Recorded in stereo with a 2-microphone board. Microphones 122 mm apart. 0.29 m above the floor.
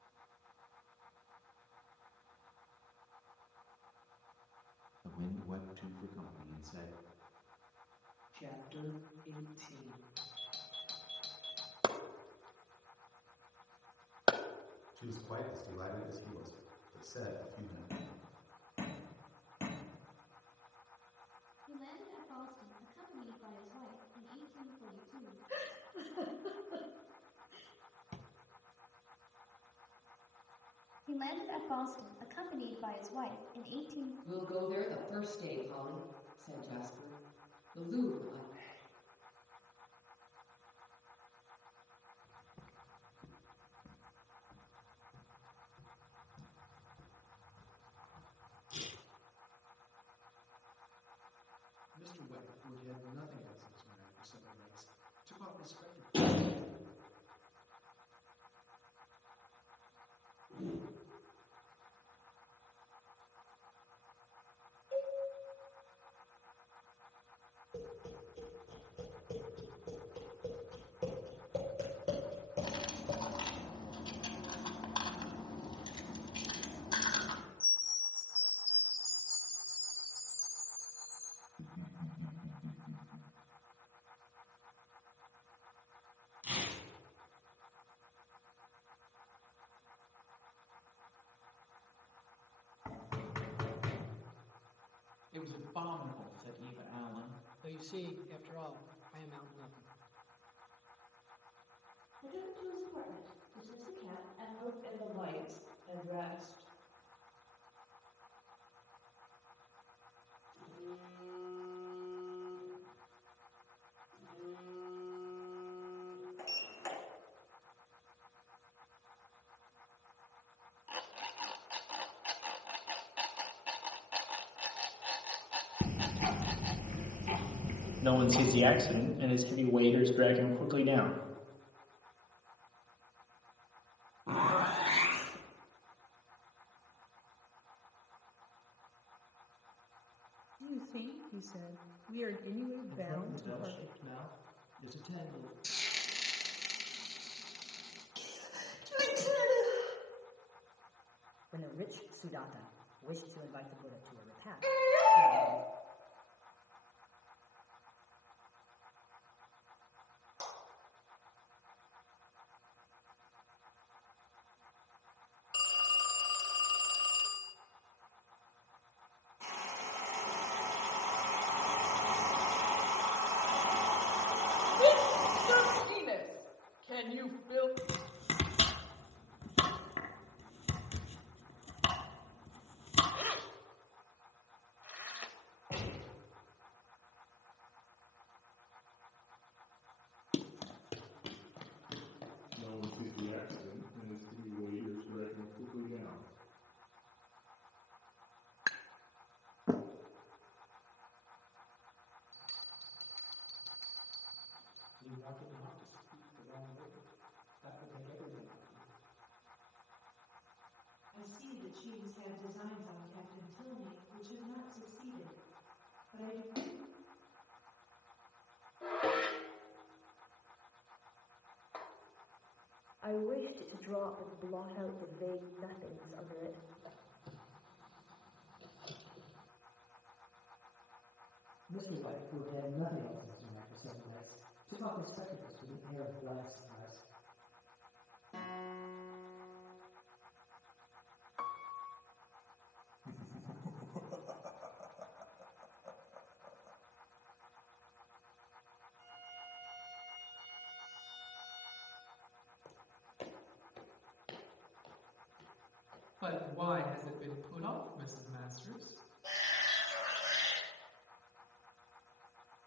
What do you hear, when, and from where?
5.0 s a man speaking: 30° right (ahead or behind), 1.2 m
8.3 s a woman speaking: 10° left (ahead or behind), 5 m
10.2 s a doorbell: 10° right (ahead or behind), 1.4 m
11.8 s chopping: 40° right (ahead or behind), 0.5 m
15.0 s a man speaking: 30° left (ahead or behind), 3.5 m
17.9 s hammering: 20° left (ahead or behind), 5.5 m
21.7 s a woman speaking: 5° right (ahead or behind), 2 m
25.5 s a giggle: 20° right (ahead or behind), 2.5 m
28.1 s a drawer: 70° right (ahead or behind), 0.5 m
31.1 s a woman speaking: 5° left (ahead or behind), 1.5 m
34.2 s a woman speaking: 35° left (ahead or behind), 4.5 m
38.5 s whispering: 10° right (ahead or behind), 1.3 m
42.2 s footsteps: 20° right (ahead or behind), 1.3 m; by 48.6 s 40° left (ahead or behind), 5.5 m
48.7 s tearing paper: 90° left, 0.7 m
51.9 s a man speaking: 5° left (ahead or behind), 3 m
56.1 s a door slam: 45° right (ahead or behind), 5.5 m
60.5 s a whoosh: 55° right (ahead or behind), 3 m
64.9 s a cowbell: 55° right (ahead or behind), 3 m
67.7 s tapping: 65° right (ahead or behind), 5.5 m
72.6 s cutlery clinking: 35° left (ahead or behind), 1.2 m
77.6 s a chime: 20° right (ahead or behind), 4.5 m
81.6 s laughter: 45° left (ahead or behind), 4.5 m
86.4 s tearing paper: 15° right (ahead or behind), 2 m
92.8 s knocking: 30° right (ahead or behind), 2.0 m
95.3 s a woman speaking: 55° right (ahead or behind), 2 m
97.6 s a man speaking: 5° left (ahead or behind), 0.9 m
102.2 s a woman speaking: 40° right (ahead or behind), 3.5 m
104.6 s a woman speaking: 65° right (ahead or behind), 6 m
110.5 s a phone buzzing: 60° right (ahead or behind), 5 m
116.4 s a sliding door: 25° left (ahead or behind), 2 m
120.9 s an alarm clock: 10° right (ahead or behind), 0.7 m
125.8 s ticking: 80° right, 1.1 m
128.0 s a man speaking: 40° right (ahead or behind), 1.3 m
134.3 s a zipper: 55° right (ahead or behind), 1.8 m
140.6 s a woman speaking: 25° right (ahead or behind), 0.9 m
142.9 s a man speaking: 50° left (ahead or behind), 2.0 m
145.6 s frying: 5° left (ahead or behind), 1.8 m
148.2 s a sneeze: 30° right (ahead or behind), 2.0 m
151.5 s a man speaking: 20° right (ahead or behind), 0.9 m
154.6 s a baby crying: 40° left (ahead or behind), 2.5 m
160.4 s a clap: 30° right (ahead or behind), 4.5 m
165.5 s a phone ringing: 35° left (ahead or behind), 1.0 m
169.4 s a hair dryer: 20° right (ahead or behind), 5.5 m
174.8 s a shout: 35° left (ahead or behind), 1.3 m
177.8 s chopping: 55° left (ahead or behind), 0.9 m
183.1 s keys jangling: 15° right (ahead or behind), 0.9 m
185.7 s a gunshot: 20° right (ahead or behind), 3.5 m
190.3 s running footsteps: 70° left (ahead or behind), 0.6 m; by 193.6 s 40° left (ahead or behind), 5 m
192.6 s a man speaking: 45° left (ahead or behind), 3.5 m
198.7 s tapping: 25° right (ahead or behind), 0.5 m
202.3 s a bell: 65° right (ahead or behind), 2.5 m
205.0 s a man speaking: 55° right (ahead or behind), 4 m
211.1 s a woman speaking: 30° left (ahead or behind), 6 m
216.6 s a splash: 40° right (ahead or behind), 0.9 m
218.8 s dishes clattering: 10° left (ahead or behind), 0.9 m
223.0 s a woman speaking: 15° left (ahead or behind), 1.2 m
226.8 s a squeak: 45° right (ahead or behind), 0.7 m
231.7 s a man speaking: 45° left (ahead or behind), 3.5 m
238.3 s a guitar: 5° right (ahead or behind), 5 m
241.4 s a piano: centre (ahead or behind), 0.7 m
243.1 s laughter: 25° right (ahead or behind), 1.3 m
249.0 s a violin: 25° left (ahead or behind), 4 m
252.7 s footsteps: 65° left (ahead or behind), 1.2 m; by 256.0 s 35° left (ahead or behind), 6 m
256.2 s a woman speaking: 50° right (ahead or behind), 2.5 m
259.2 s a shout: 25° right (ahead or behind), 5 m